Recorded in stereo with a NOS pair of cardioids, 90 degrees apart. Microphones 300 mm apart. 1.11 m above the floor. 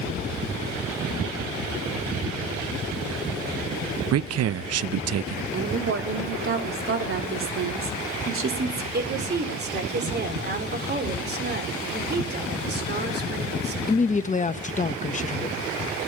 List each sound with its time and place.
4.1 s a man speaking: 55° right, 0.7 m
5.5 s a woman speaking: 45° right, 3 m
8.9 s a woman speaking: 35° right, 4 m
13.9 s a woman speaking: 25° left, 1.1 m